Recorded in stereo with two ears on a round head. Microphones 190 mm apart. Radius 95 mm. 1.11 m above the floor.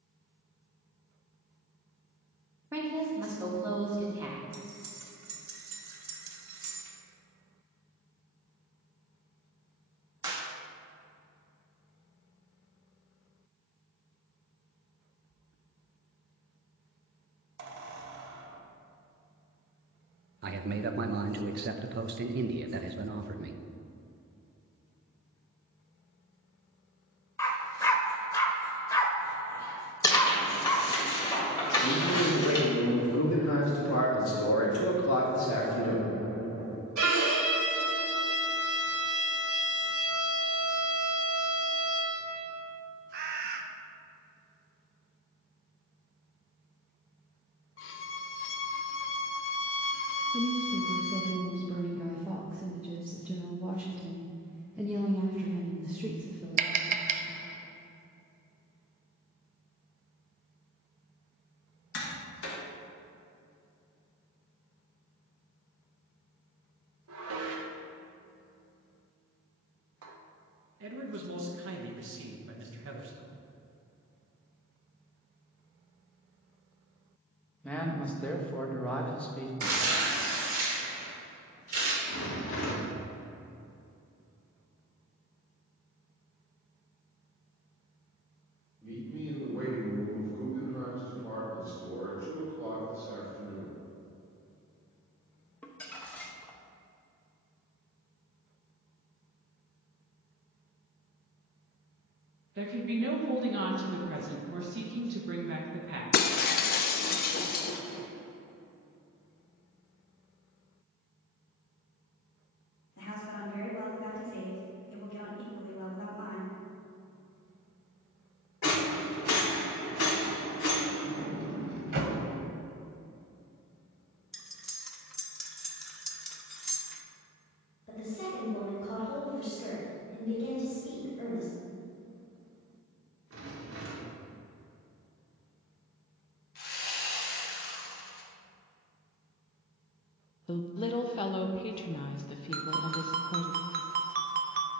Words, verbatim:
Breakfast must go close to ten. I have made up my mind to accept a post in India that has been offered me. Meeting in the waiting room of Guggenheim's department store at two o'clock this afternoon. The newspaper said Reagan was burning Guy Fawkes images of General Washington and yelling after him in the streets of Philadelphia. Edward was most kindly received by Mister Heatherstone. Man must therefore derive his speech. Meet me in the waiting room of Guggenheim's department store at two o'clock this afternoon. There can be no holding on to the present or seeking to bring back the past. The house got on very well without his aid. It will get on equally well without mine. But the second woman caught hold of her skirt and began to speak earnestly. The little fellow patronized the feeble and disappointed.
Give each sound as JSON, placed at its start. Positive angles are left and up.
{"t": 2.7, "sound": "a woman speaking", "side_deg": -10, "distance_m": 1.6}
{"t": 4.5, "sound": "cutlery clinking", "side_deg": -65, "distance_m": 1.4}
{"t": 10.2, "sound": "a clap", "side_deg": -20, "distance_m": 1.1}
{"t": 15.3, "sound": "a squeak", "side_deg": -55, "distance_m": 1.0}
{"t": 20.4, "sound": "a man speaking", "side_deg": -50, "distance_m": 0.7}
{"t": 27.4, "sound": "a dog barking", "side_deg": 15, "distance_m": 1.1}
{"t": 30.0, "sound": "tearing paper", "side_deg": 20, "distance_m": 2.0}
{"t": 31.8, "sound": "a man speaking", "side_deg": 75, "distance_m": 2.0}
{"t": 37.0, "sound": "a violin", "side_deg": -65, "distance_m": 3.0}
{"t": 43.1, "sound": "a bird", "side_deg": -45, "distance_m": 0.7}
{"t": 47.8, "sound": "a violin", "side_deg": 60, "distance_m": 0.6}
{"t": 50.3, "sound": "a woman speaking", "side_deg": -5, "distance_m": 0.8}
{"t": 56.6, "sound": "tapping", "side_deg": -35, "distance_m": 0.5}
{"t": 61.9, "sound": "tapping", "side_deg": 60, "distance_m": 1.7}
{"t": 67.1, "sound": "dishes clattering", "side_deg": -70, "distance_m": 1.0}
{"t": 70.8, "sound": "a man speaking", "side_deg": -65, "distance_m": 1.0}
{"t": 77.6, "sound": "a man speaking", "side_deg": 5, "distance_m": 1.1}
{"t": 79.6, "sound": "tearing paper", "side_deg": -45, "distance_m": 3.0}
{"t": 82.0, "sound": "a rattle", "side_deg": 60, "distance_m": 1.7}
{"t": 88.8, "sound": "a man speaking", "side_deg": -10, "distance_m": 3.0}
{"t": 95.6, "sound": "crumpling", "side_deg": 10, "distance_m": 0.9}
{"t": 102.6, "sound": "a woman speaking", "side_deg": -50, "distance_m": 1.0}
{"t": 106.1, "sound": "breaking glass", "side_deg": 45, "distance_m": 0.6}
{"t": 113.0, "sound": "a woman speaking", "side_deg": 60, "distance_m": 2.5}
{"t": 118.6, "sound": "a rattle", "side_deg": 80, "distance_m": 2.5}
{"t": 121.1, "sound": "a sliding door", "side_deg": -50, "distance_m": 1.7}
{"t": 124.3, "sound": "cutlery clinking", "side_deg": 0, "distance_m": 0.8}
{"t": 127.9, "sound": "a woman speaking", "side_deg": 30, "distance_m": 2.5}
{"t": 133.3, "sound": "a rattle", "side_deg": -65, "distance_m": 1.7}
{"t": 136.6, "sound": "sawing", "side_deg": 50, "distance_m": 1.2}
{"t": 140.5, "sound": "a woman speaking", "side_deg": 25, "distance_m": 0.5}
{"t": 142.5, "sound": "a ringtone", "side_deg": -45, "distance_m": 0.8}